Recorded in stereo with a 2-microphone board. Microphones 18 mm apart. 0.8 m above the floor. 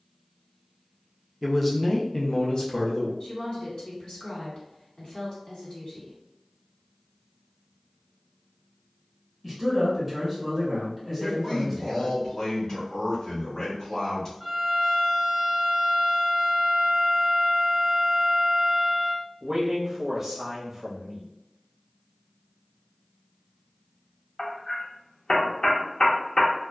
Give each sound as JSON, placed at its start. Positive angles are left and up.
{"t": 1.4, "sound": "a man speaking", "side_deg": 0, "distance_m": 0.5}
{"t": 3.2, "sound": "a woman speaking", "side_deg": 50, "distance_m": 1.8}
{"t": 9.4, "sound": "a man speaking", "side_deg": 0, "distance_m": 1.5}
{"t": 11.2, "sound": "a man speaking", "side_deg": 40, "distance_m": 1.4}
{"t": 14.4, "sound": "a violin", "side_deg": 50, "distance_m": 1.6}
{"t": 19.4, "sound": "a man speaking", "side_deg": -20, "distance_m": 0.9}
{"t": 24.4, "sound": "hammering", "side_deg": 40, "distance_m": 0.6}